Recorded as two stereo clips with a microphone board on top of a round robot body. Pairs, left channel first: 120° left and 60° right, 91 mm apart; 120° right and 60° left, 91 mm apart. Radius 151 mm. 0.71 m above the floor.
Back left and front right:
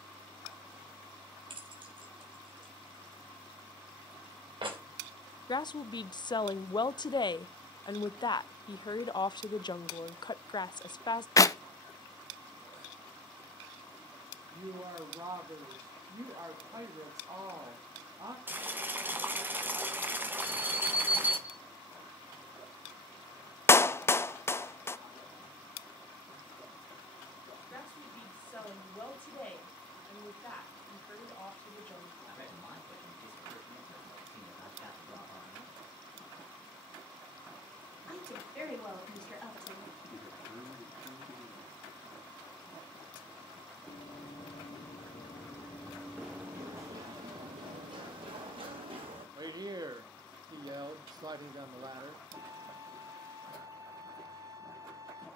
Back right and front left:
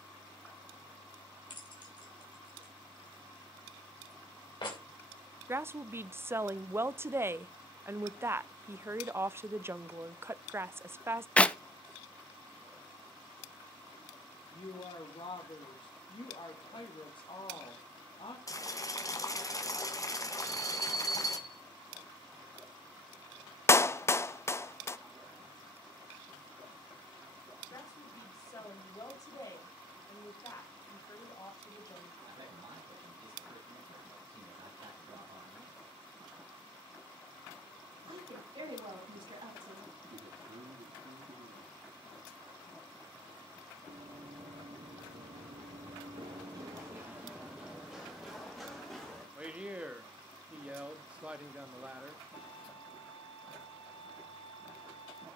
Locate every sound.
1.5 s keys jangling: 90° right, 3 m
5.5 s a woman speaking: 115° left, 0.6 m
11.4 s a clap: 165° left, 0.6 m
14.5 s a woman speaking: 110° right, 1.8 m
18.5 s boiling: 115° right, 1.3 m
20.4 s an alarm: 60° left, 4.5 m
23.7 s a clap: straight behind, 0.5 m
27.7 s a woman speaking: 165° right, 3.5 m
32.2 s a man speaking: 55° left, 7 m
38.1 s a woman speaking: 40° left, 6.5 m
40.1 s a man speaking: 40° left, 7.5 m
43.9 s running footsteps: 105° left, 1.7 m; by 49.2 s 35° right, 2.5 m
49.4 s a man speaking: 20° right, 1.2 m
52.3 s a violin: 120° right, 1.0 m